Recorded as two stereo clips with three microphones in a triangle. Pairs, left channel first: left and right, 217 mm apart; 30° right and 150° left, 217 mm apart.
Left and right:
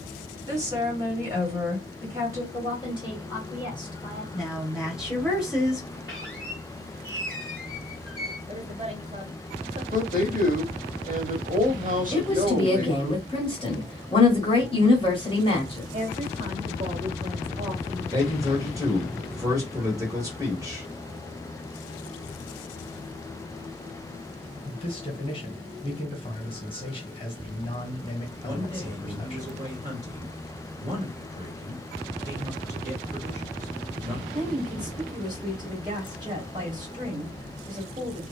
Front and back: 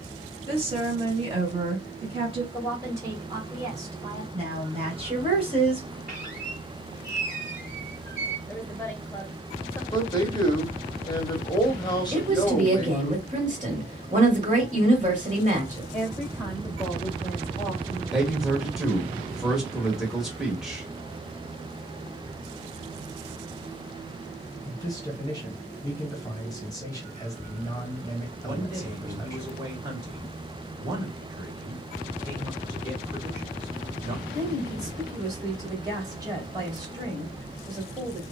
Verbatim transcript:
This ceremony over, the captain... The wapentake acquiesced by a... Now match your verses. Where's the bunny club? But they do. And an old house... It was to be a game with Princeton, one of the great university matches. Every time the ball would win its ball. eighteen thirty-two, first political speech. This definition, we can define a sensation as the non-mnemic element of perception. One day was away hunting. One of the came up to get provisions. Hanging conspicuously to the gas jet by a string was a folded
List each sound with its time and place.
0.5 s a woman speaking: 160° right, 1.9 m
2.5 s a woman speaking: 105° left, 1.5 m
4.3 s a woman speaking: 175° right, 1.3 m
6.1 s a squeak: 110° left, 1.1 m
8.5 s a woman speaking: 100° right, 0.9 m
9.9 s a man speaking: 90° right, 1.1 m
12.1 s a woman speaking: 135° left, 1.1 m
15.9 s a woman speaking: 115° right, 1.4 m
18.1 s a man speaking: 125° right, 1.0 m
24.6 s a man speaking: 35° left, 1.2 m
28.4 s a man speaking: 150° right, 1.8 m
34.3 s a woman speaking: 145° right, 1.7 m